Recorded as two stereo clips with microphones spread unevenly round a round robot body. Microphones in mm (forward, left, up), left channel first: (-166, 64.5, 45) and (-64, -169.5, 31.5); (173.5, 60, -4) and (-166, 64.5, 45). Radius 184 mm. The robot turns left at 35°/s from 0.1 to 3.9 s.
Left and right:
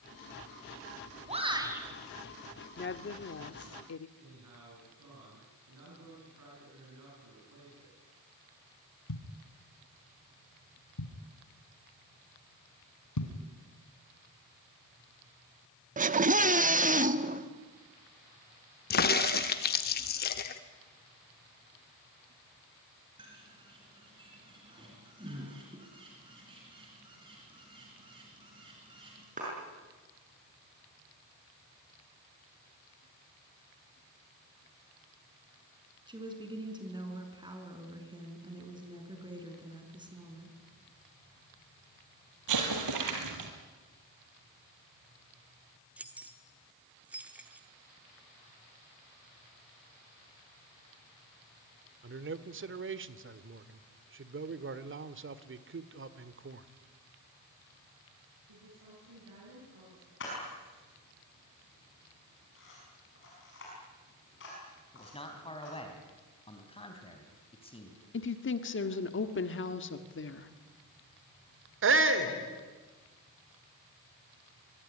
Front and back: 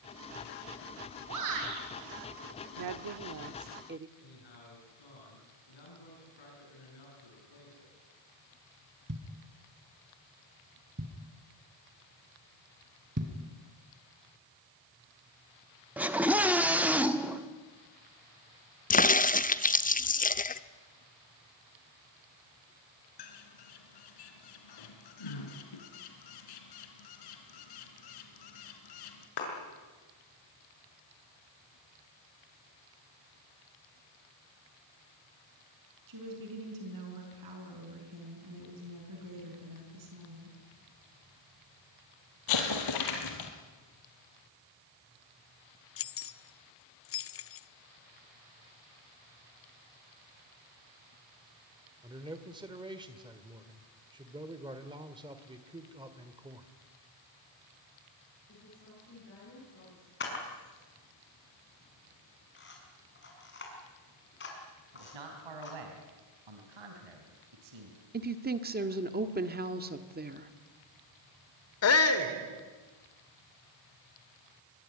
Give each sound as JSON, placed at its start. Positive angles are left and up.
{"t": 1.3, "sound": "a shout", "azimuth_deg": -130, "distance_m": 6.0}
{"t": 2.8, "sound": "a woman speaking", "azimuth_deg": 160, "distance_m": 1.3}
{"t": 4.2, "sound": "a man speaking", "azimuth_deg": -25, "distance_m": 8.5}
{"t": 9.1, "sound": "a thud", "azimuth_deg": 120, "distance_m": 2.5}
{"t": 16.0, "sound": "a scream", "azimuth_deg": -85, "distance_m": 1.1}
{"t": 18.9, "sound": "a crack", "azimuth_deg": 60, "distance_m": 0.8}
{"t": 23.2, "sound": "a bird", "azimuth_deg": 10, "distance_m": 3.5}
{"t": 29.4, "sound": "a clap", "azimuth_deg": 5, "distance_m": 6.5}
{"t": 36.1, "sound": "a woman speaking", "azimuth_deg": -140, "distance_m": 5.5}
{"t": 42.5, "sound": "an explosion", "azimuth_deg": -40, "distance_m": 3.0}
{"t": 46.0, "sound": "keys jangling", "azimuth_deg": 15, "distance_m": 0.9}
{"t": 52.0, "sound": "a man speaking", "azimuth_deg": -100, "distance_m": 1.6}
{"t": 58.5, "sound": "a woman speaking", "azimuth_deg": -60, "distance_m": 8.5}
{"t": 60.2, "sound": "a camera shutter", "azimuth_deg": 55, "distance_m": 6.5}
{"t": 64.9, "sound": "a man speaking", "azimuth_deg": 180, "distance_m": 3.5}
{"t": 68.1, "sound": "a woman speaking", "azimuth_deg": 120, "distance_m": 1.6}
{"t": 71.8, "sound": "a shout", "azimuth_deg": -35, "distance_m": 1.9}